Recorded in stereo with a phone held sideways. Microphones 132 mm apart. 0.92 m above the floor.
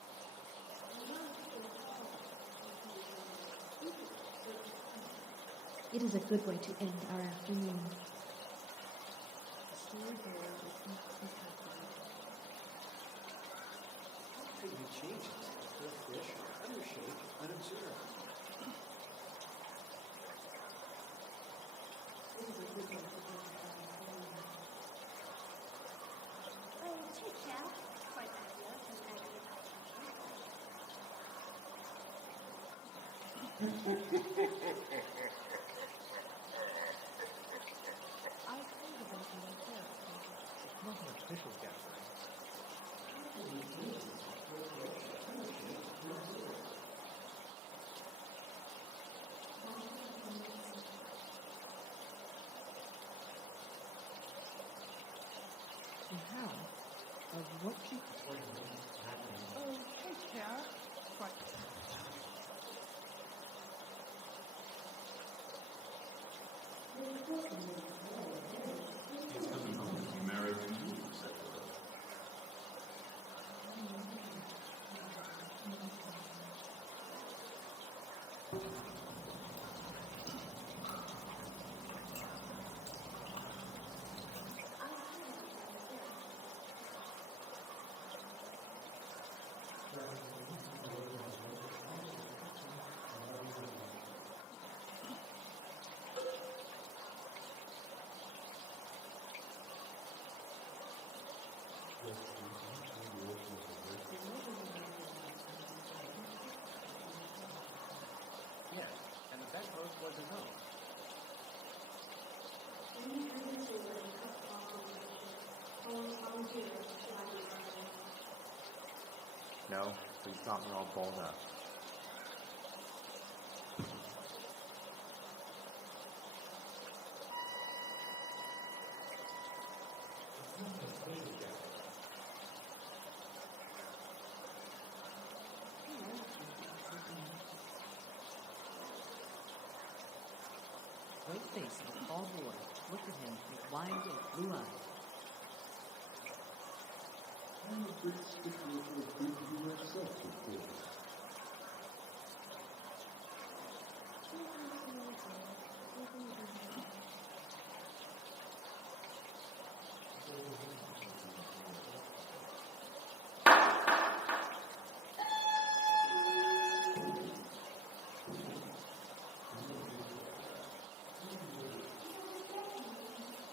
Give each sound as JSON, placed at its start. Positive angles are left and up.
{"t": 0.9, "sound": "a woman speaking", "side_deg": 75, "distance_m": 2.5}
{"t": 5.9, "sound": "a woman speaking", "side_deg": -5, "distance_m": 0.8}
{"t": 9.7, "sound": "a woman speaking", "side_deg": 65, "distance_m": 1.0}
{"t": 14.3, "sound": "a man speaking", "side_deg": 0, "distance_m": 2.0}
{"t": 22.4, "sound": "a woman speaking", "side_deg": 60, "distance_m": 3.0}
{"t": 26.8, "sound": "a woman speaking", "side_deg": -5, "distance_m": 1.9}
{"t": 33.6, "sound": "laughter", "side_deg": -60, "distance_m": 1.0}
{"t": 38.5, "sound": "a woman speaking", "side_deg": 20, "distance_m": 1.0}
{"t": 40.6, "sound": "a man speaking", "side_deg": 10, "distance_m": 0.8}
{"t": 43.1, "sound": "a man speaking", "side_deg": -65, "distance_m": 7.0}
{"t": 49.6, "sound": "a woman speaking", "side_deg": -70, "distance_m": 6.0}
{"t": 56.1, "sound": "a woman speaking", "side_deg": 35, "distance_m": 0.5}
{"t": 58.1, "sound": "a man speaking", "side_deg": 5, "distance_m": 4.0}
{"t": 59.5, "sound": "a woman speaking", "side_deg": -10, "distance_m": 0.8}
{"t": 61.4, "sound": "a zipper", "side_deg": -40, "distance_m": 8.5}
{"t": 66.9, "sound": "a woman speaking", "side_deg": -55, "distance_m": 7.0}
{"t": 69.3, "sound": "a man speaking", "side_deg": 0, "distance_m": 5.0}
{"t": 73.6, "sound": "a woman speaking", "side_deg": -70, "distance_m": 7.5}
{"t": 78.5, "sound": "chewing", "side_deg": 55, "distance_m": 2.0}
{"t": 84.8, "sound": "a woman speaking", "side_deg": 10, "distance_m": 4.0}
{"t": 89.7, "sound": "a man speaking", "side_deg": -50, "distance_m": 6.0}
{"t": 96.2, "sound": "a cowbell", "side_deg": -45, "distance_m": 3.0}
{"t": 101.7, "sound": "a man speaking", "side_deg": 75, "distance_m": 2.5}
{"t": 104.1, "sound": "a woman speaking", "side_deg": 10, "distance_m": 4.5}
{"t": 108.7, "sound": "a man speaking", "side_deg": 30, "distance_m": 1.0}
{"t": 112.9, "sound": "a woman speaking", "side_deg": -55, "distance_m": 3.0}
{"t": 119.7, "sound": "a man speaking", "side_deg": -20, "distance_m": 0.8}
{"t": 123.8, "sound": "a thud", "side_deg": 0, "distance_m": 1.3}
{"t": 127.3, "sound": "a trumpet", "side_deg": -30, "distance_m": 0.7}
{"t": 130.4, "sound": "a man speaking", "side_deg": -75, "distance_m": 3.0}
{"t": 135.9, "sound": "a woman speaking", "side_deg": -20, "distance_m": 2.0}
{"t": 141.3, "sound": "a man speaking", "side_deg": 5, "distance_m": 1.0}
{"t": 143.9, "sound": "a piano", "side_deg": -50, "distance_m": 1.6}
{"t": 147.6, "sound": "a man speaking", "side_deg": 75, "distance_m": 1.5}
{"t": 154.3, "sound": "a woman speaking", "side_deg": 55, "distance_m": 1.0}
{"t": 160.1, "sound": "a man speaking", "side_deg": -15, "distance_m": 4.5}
{"t": 163.5, "sound": "a clap", "side_deg": -10, "distance_m": 1.7}
{"t": 165.2, "sound": "a scream", "side_deg": 40, "distance_m": 1.5}
{"t": 167.0, "sound": "footsteps", "side_deg": -65, "distance_m": 6.0}
{"t": 169.5, "sound": "a man speaking", "side_deg": -40, "distance_m": 9.0}
{"t": 172.0, "sound": "a woman speaking", "side_deg": -40, "distance_m": 7.5}